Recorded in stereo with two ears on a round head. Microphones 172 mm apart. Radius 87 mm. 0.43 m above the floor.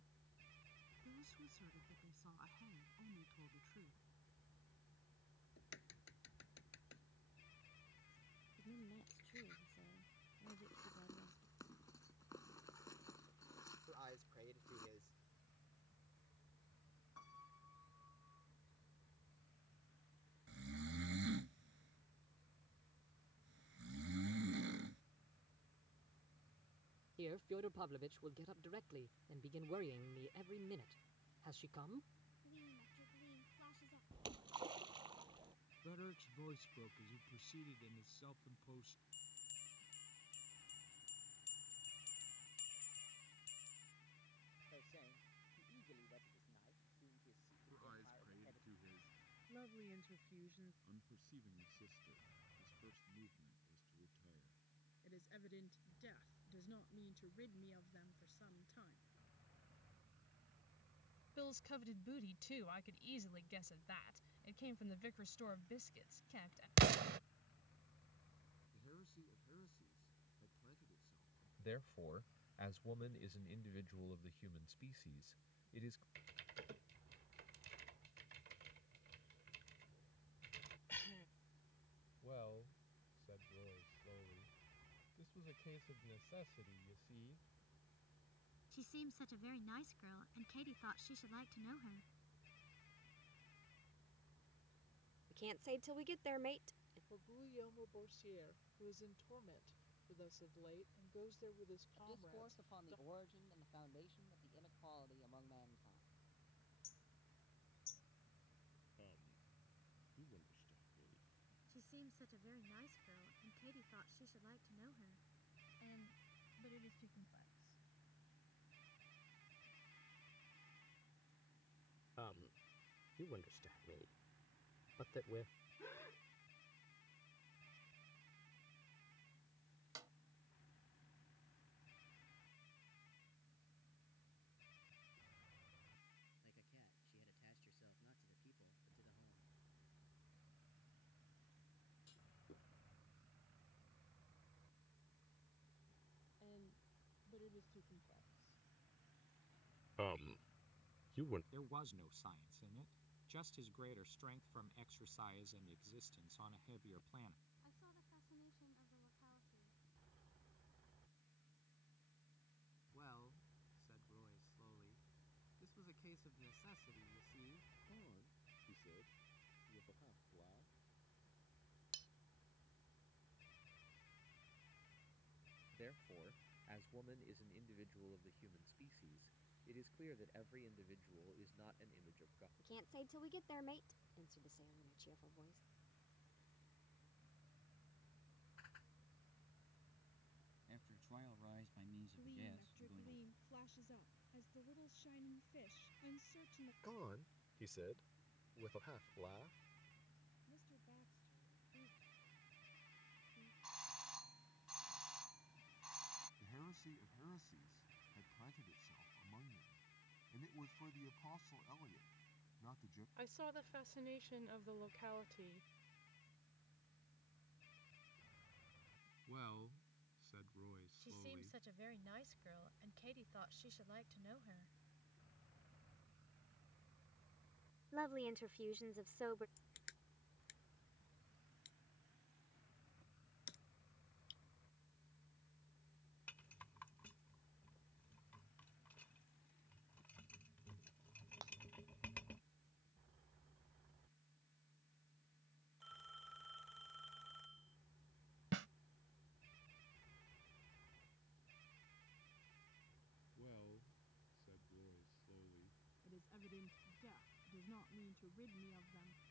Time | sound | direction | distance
1.0 | a woman speaking | 75° right (ahead or behind) | ?
5.6 | a crack | 60° left (ahead or behind) | ?
8.6 | a woman speaking | 35° left (ahead or behind) | ?
10.5 | dishes clattering | 15° left (ahead or behind) | ?
13.9 | a man speaking | 20° right (ahead or behind) | ?
17.2 | a piano | 85° left | ?
20.5 | snoring | 60° right (ahead or behind) | ?
27.2 | a man speaking | 25° right (ahead or behind) | ?
32.4 | a woman speaking | 70° left (ahead or behind) | ?
34.1 | a splash | 25° right (ahead or behind) | ?
35.8 | a man speaking | 25° left (ahead or behind) | ?
39.1 | a bell | 55° left (ahead or behind) | ?
44.7 | a man speaking | 40° left (ahead or behind) | ?
47.7 | a man speaking | 80° right | ?
49.5 | a woman speaking | 10° right (ahead or behind) | ?
50.8 | a man speaking | 40° right (ahead or behind) | ?
55.0 | a woman speaking | 55° left (ahead or behind) | ?
61.4 | a woman speaking | 45° left (ahead or behind) | ?
66.8 | an explosion | 45° right (ahead or behind) | ?
68.7 | a man speaking | 30° left (ahead or behind) | ?
71.6 | a man speaking | 45° left (ahead or behind) | ?
76.2 | typing on a keyboard | 50° right (ahead or behind) | ?
80.9 | a cough | 10° left (ahead or behind) | ?
82.2 | a man speaking | 40° left (ahead or behind) | ?
88.7 | a woman speaking | 75° left (ahead or behind) | ?
95.3 | a woman speaking | 35° right (ahead or behind) | ?
97.1 | a woman speaking | 35° left (ahead or behind) | ?
102.0 | a man speaking | 25° left (ahead or behind) | ?
106.8 | hammering | 70° left (ahead or behind) | ?
109.0 | a man speaking | 40° left (ahead or behind) | ?
111.7 | a woman speaking | 15° right (ahead or behind) | ?
115.8 | a woman speaking | 55° left (ahead or behind) | ?
122.2 | a man speaking | 15° left (ahead or behind) | ?
125.8 | a gasp | 10° left (ahead or behind) | ?
129.9 | a snare drum | 15° right (ahead or behind) | ?
136.4 | a man speaking | 80° left | ?
142.1 | a clunk | 55° left (ahead or behind) | ?
146.4 | a woman speaking | 35° left (ahead or behind) | ?
150.0 | a man speaking | centre (ahead or behind) | ?
151.5 | a man speaking | 30° right (ahead or behind) | ?
157.6 | a woman speaking | 80° left | ?
162.9 | a man speaking | 15° left (ahead or behind) | ?
167.9 | a man speaking | 30° left (ahead or behind) | ?
171.9 | cutlery clinking | 20° right (ahead or behind) | ?
175.7 | a man speaking | 10° right (ahead or behind) | ?
182.6 | a woman speaking | 20° left (ahead or behind) | ?
188.6 | a whoosh | 80° left | ?
190.7 | a man speaking | 35° right (ahead or behind) | ?
192.2 | a woman speaking | 50° left (ahead or behind) | ?
196.8 | a man speaking | centre (ahead or behind) | ?
200.5 | a woman speaking | 45° left (ahead or behind) | ?
203.6 | a doorbell | 5° right (ahead or behind) | ?
206.4 | a man speaking | 15° left (ahead or behind) | ?
213.2 | a woman speaking | 45° right (ahead or behind) | ?
219.3 | a man speaking | 55° right (ahead or behind) | ?
221.0 | a woman speaking | 50° right (ahead or behind) | ?
227.9 | a woman speaking | 10° right (ahead or behind) | ?
229.6 | crushing | 50° left (ahead or behind) | ?
236.3 | a rattle | 10° left (ahead or behind) | ?
241.4 | breaking glass | 20° right (ahead or behind) | ?
245.8 | a phone ringing | centre (ahead or behind) | ?
248.5 | a snare drum | 60° right (ahead or behind) | ?
253.4 | a man speaking | 80° left | ?
256.0 | a woman speaking | 10° left (ahead or behind) | ?